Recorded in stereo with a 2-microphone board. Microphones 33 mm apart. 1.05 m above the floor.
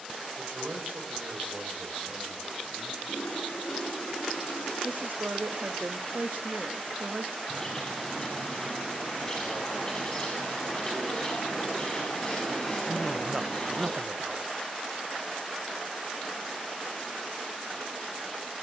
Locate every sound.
0.4 s a man speaking: 70° right (ahead or behind), 6 m; by 3.0 s 80° right, 5.5 m
3.1 s a splash: 75° left (ahead or behind), 9 m
4.8 s a woman speaking: 60° right (ahead or behind), 1.3 m
7.5 s a bird: 20° left (ahead or behind), 9.5 m
12.9 s a man speaking: 15° right (ahead or behind), 0.6 m